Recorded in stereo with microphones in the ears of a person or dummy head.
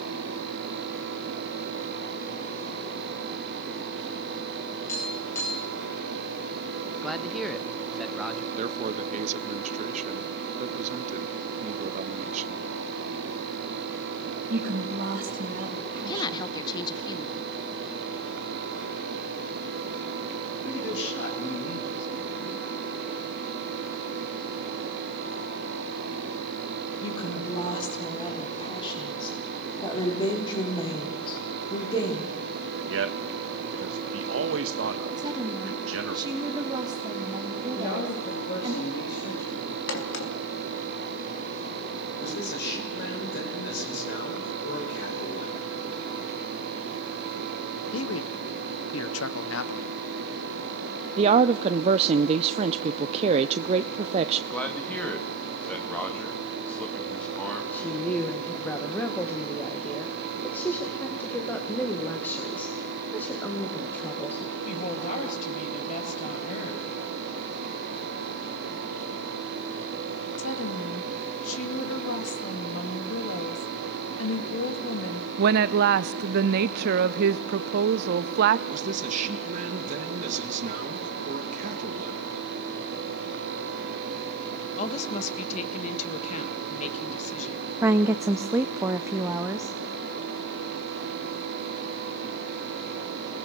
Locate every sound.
4.9 s tapping: 15° left (ahead or behind), 9.5 m
7.0 s a man speaking: centre (ahead or behind), 0.7 m
8.6 s a man speaking: 45° right (ahead or behind), 0.8 m
14.5 s a woman speaking: 55° right (ahead or behind), 2.5 m
16.0 s a woman speaking: 20° left (ahead or behind), 0.9 m
20.6 s a man speaking: 70° left (ahead or behind), 8 m
27.0 s a woman speaking: 30° left (ahead or behind), 4.5 m
32.8 s a man speaking: 75° right (ahead or behind), 1.3 m
35.2 s a woman speaking: 25° right (ahead or behind), 3.5 m
37.8 s a woman speaking: 60° left (ahead or behind), 3.5 m
39.9 s a crack: 65° left (ahead or behind), 3.5 m
42.2 s a man speaking: 60° left (ahead or behind), 6 m
47.9 s a man speaking: 80° left, 1.1 m
51.2 s a woman speaking: 35° right (ahead or behind), 0.5 m
54.5 s a man speaking: 10° left (ahead or behind), 2.5 m
57.7 s a woman speaking: 10° left (ahead or behind), 1.9 m
64.6 s a woman speaking: 45° left (ahead or behind), 7 m
70.4 s a woman speaking: 85° left, 3 m
75.4 s a woman speaking: 55° right (ahead or behind), 0.6 m
78.7 s a man speaking: 50° right (ahead or behind), 2.5 m
84.8 s a woman speaking: 40° left (ahead or behind), 1.9 m
87.8 s a woman speaking: 10° right (ahead or behind), 0.6 m